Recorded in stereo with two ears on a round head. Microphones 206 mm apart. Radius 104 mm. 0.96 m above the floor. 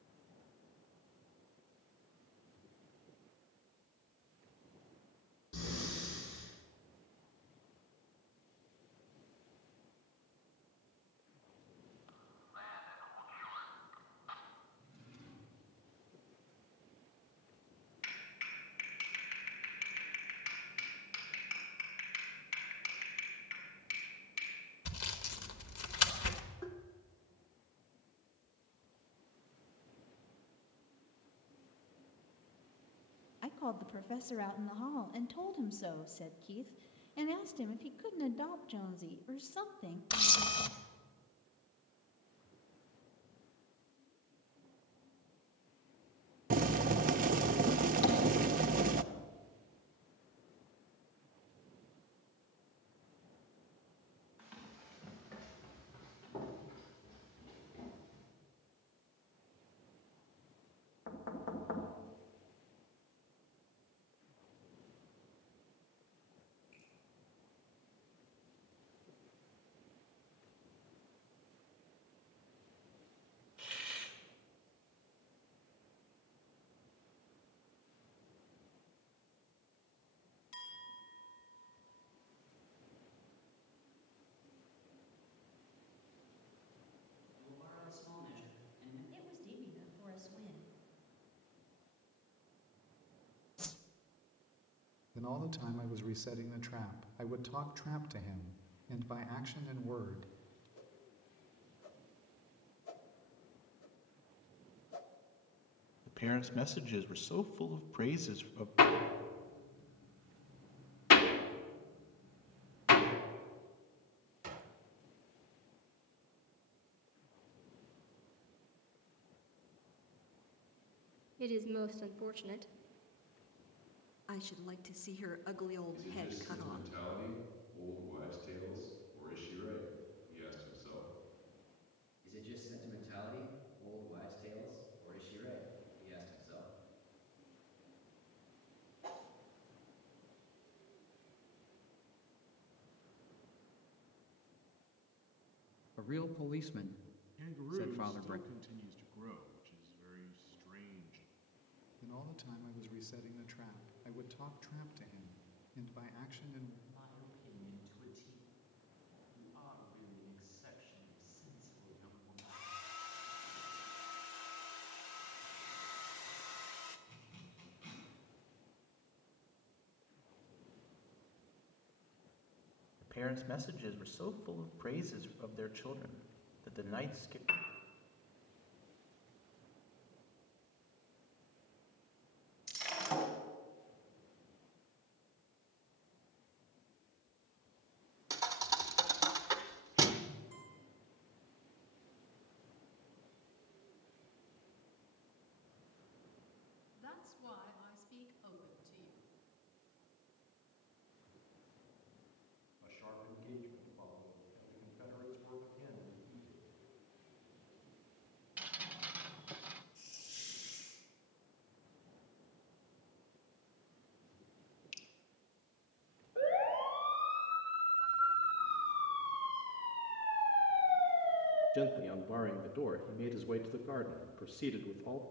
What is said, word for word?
I called the professor out in the hall and told him so, said Keith, and asked him if he couldn't adopt Jonesy or something. I will borrow a small measure, and when it was deep enough for a swim. Then all the time I was resetting the trap, I would talk trap to him, and by action and word. The parents' messages were so full of praises of It is most unfortunate. I should like to see her ugly old is head cut off. Mentality, old wives' tales, or is she right? He asked himself. Is it just sentimentality, old wives' tales, or is she right? He asked himself. A real policeman, Kangaroo said Father Brick. Continues to grow, which is very strange. And all the time I was resetting the trap, I would talk trap to him, and by action and my opinion to a T. You are really an exceptionally sensible young woman. The parents' messages were so full of praises of their children that the night skipped. That's why I speak open to you. A sharp engagement followed, and the Confederates were again defeated. Gently unbarring the door, he made his way to the garden and proceeded with all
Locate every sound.
5.5 s breathing: 60° left (ahead or behind), 9 m
12.1 s a man speaking: 80° left, 2 m
14.8 s a drawer: 5° left (ahead or behind), 6.5 m
18.0 s a clap: 85° left, 4 m
24.9 s sawing: 65° left (ahead or behind), 1.2 m
26.6 s tapping: 15° left (ahead or behind), 1.7 m
33.4 s a woman speaking: 25° left (ahead or behind), 0.6 m
40.1 s a camera shutter: 20° left (ahead or behind), 0.8 m
46.5 s boiling: 35° right (ahead or behind), 0.5 m
48.0 s tapping: 50° left (ahead or behind), 2.5 m
54.4 s running footsteps: 5° right (ahead or behind), 4 m; by 58.2 s 30° left (ahead or behind), 8 m
61.1 s knocking: 50° left (ahead or behind), 1.8 m
66.7 s a finger snap: 70° left (ahead or behind), 8.5 m
73.6 s a hiss: 5° right (ahead or behind), 2 m
80.5 s a clink: 65° left (ahead or behind), 3.5 m
87.4 s a man speaking: 30° left (ahead or behind), 9 m
89.1 s a woman speaking: 5° right (ahead or behind), 3.5 m
93.6 s a whoosh: centre (ahead or behind), 0.5 m
95.2 s a man speaking: 15° right (ahead or behind), 0.8 m
100.8 s a whoosh: 65° left (ahead or behind), 1.0 m
106.1 s a man speaking: 30° left (ahead or behind), 0.7 m
108.8 s hammering: 75° left (ahead or behind), 1.3 m
114.4 s a gunshot: 35° right (ahead or behind), 0.9 m
121.4 s a woman speaking: 40° right (ahead or behind), 0.6 m
124.3 s a woman speaking: 60° left (ahead or behind), 0.9 m
125.9 s a man speaking: 35° left (ahead or behind), 8.5 m
132.2 s a man speaking: 50° left (ahead or behind), 9 m
139.0 s a whoosh: 25° right (ahead or behind), 1.3 m
146.0 s a man speaking: 45° left (ahead or behind), 0.8 m
147.4 s a man speaking: 55° right (ahead or behind), 0.8 m
152.0 s a man speaking: 35° left (ahead or behind), 1.0 m
156.9 s a woman speaking: 80° left, 6 m
162.4 s a hair dryer: 70° left (ahead or behind), 1.4 m
167.1 s a zipper: 5° left (ahead or behind), 5 m
173.0 s a man speaking: 10° left (ahead or behind), 0.8 m
177.5 s a piano: 40° left (ahead or behind), 1.7 m
182.7 s breaking glass: centre (ahead or behind), 3.5 m
188.3 s a thud: 15° right (ahead or behind), 0.8 m
190.5 s a guitar: 70° left (ahead or behind), 6 m
197.0 s a woman speaking: 70° left (ahead or behind), 1.9 m
202.8 s a man speaking: 75° left (ahead or behind), 5.5 m
208.6 s dripping: 5° right (ahead or behind), 0.5 m
209.9 s a hiss: 70° left (ahead or behind), 2.5 m
214.9 s dripping: 30° left (ahead or behind), 0.7 m
216.3 s a siren: 30° left (ahead or behind), 3 m; by 221.6 s 65° left (ahead or behind), 8.5 m
221.7 s a man speaking: 50° left (ahead or behind), 1.3 m